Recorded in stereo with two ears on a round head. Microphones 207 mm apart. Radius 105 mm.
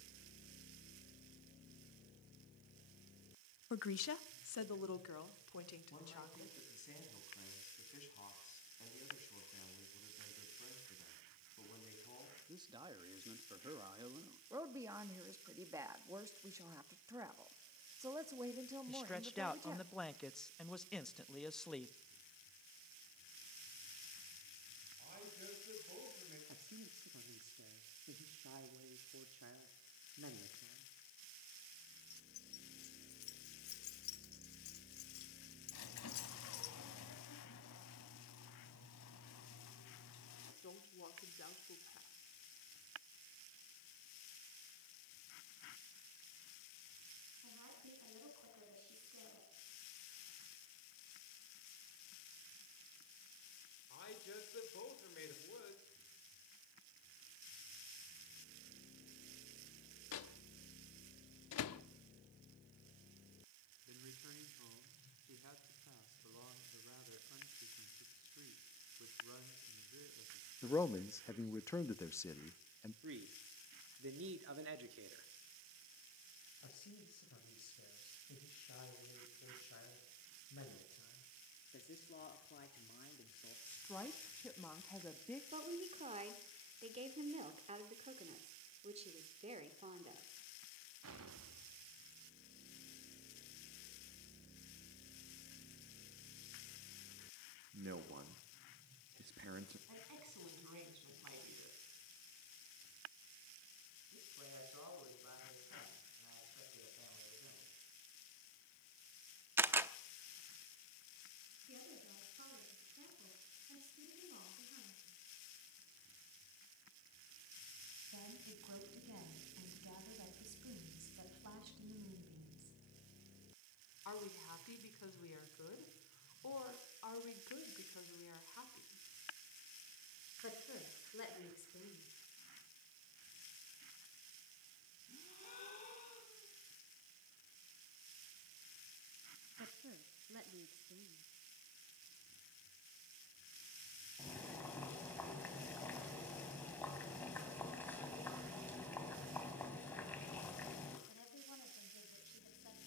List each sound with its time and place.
3.7 s a woman speaking: 45° left (ahead or behind), 0.7 m; by 6.6 s 65° left (ahead or behind), 2 m
5.9 s a man speaking: 30° left (ahead or behind), 6.5 m
12.5 s a man speaking: 20° right (ahead or behind), 1.0 m
14.5 s a woman speaking: 10° right (ahead or behind), 1.2 m
18.9 s a man speaking: centre (ahead or behind), 0.6 m
25.0 s a man speaking: 40° right (ahead or behind), 5.5 m
26.5 s a man speaking: 60° right (ahead or behind), 1.5 m
32.1 s keys jangling: 60° left (ahead or behind), 1.0 m
35.7 s a squeak: 65° left (ahead or behind), 2 m
40.6 s a woman speaking: 50° left (ahead or behind), 2.0 m
47.4 s a woman speaking: 80° right, 9.5 m
53.9 s a man speaking: 45° left (ahead or behind), 3 m
60.1 s a microwave: 70° left (ahead or behind), 1.0 m
63.9 s a man speaking: 65° right (ahead or behind), 2 m
70.6 s a man speaking: 10° left (ahead or behind), 0.7 m
73.0 s a man speaking: 55° right (ahead or behind), 1.7 m
76.6 s a man speaking: 65° left (ahead or behind), 4 m
81.7 s a man speaking: 40° left (ahead or behind), 1.7 m
83.7 s a woman speaking: 5° left (ahead or behind), 1.3 m
85.5 s a woman speaking: 30° right (ahead or behind), 2.5 m
91.0 s an explosion: 60° right (ahead or behind), 0.8 m
97.7 s a man speaking: 45° right (ahead or behind), 1.1 m
99.9 s a woman speaking: 80° right, 8 m
104.1 s a man speaking: 85° right, 9 m
109.6 s a camera shutter: 10° right (ahead or behind), 0.7 m
111.7 s a woman speaking: 40° right (ahead or behind), 6.5 m
118.1 s a woman speaking: 75° right (ahead or behind), 4 m
124.0 s a woman speaking: 75° left (ahead or behind), 2 m
130.4 s a woman speaking: 50° left (ahead or behind), 2.5 m
135.1 s a gasp: 30° left (ahead or behind), 3.5 m
139.6 s a woman speaking: 55° right (ahead or behind), 0.9 m
144.2 s boiling: 10° left (ahead or behind), 3 m
151.1 s a woman speaking: 70° left (ahead or behind), 5.5 m